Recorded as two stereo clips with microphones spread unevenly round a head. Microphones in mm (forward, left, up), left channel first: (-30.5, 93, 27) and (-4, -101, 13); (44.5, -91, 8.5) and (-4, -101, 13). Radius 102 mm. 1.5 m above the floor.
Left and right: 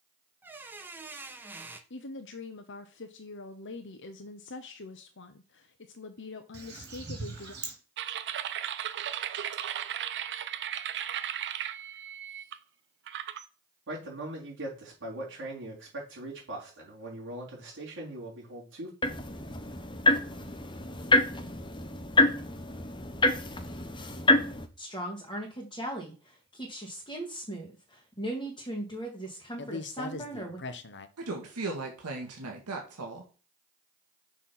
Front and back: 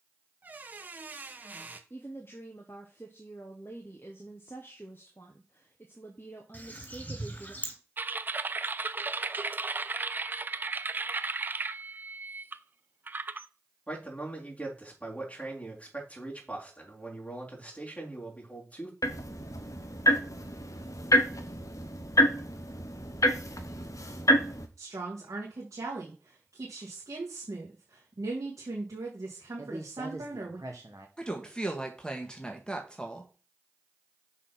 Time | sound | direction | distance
0.4 | a squeak | 165° right | 0.8 m
1.9 | a woman speaking | 70° left | 0.7 m
6.5 | a bird | 40° right | 4 m
8.0 | typing on a keyboard | 115° right | 0.6 m
13.9 | a man speaking | 50° right | 4 m
19.0 | ticking | 30° left | 0.6 m
24.8 | a woman speaking | 170° left | 1.6 m
29.6 | a man speaking | 130° left | 0.9 m
31.2 | a woman speaking | 60° right | 1.6 m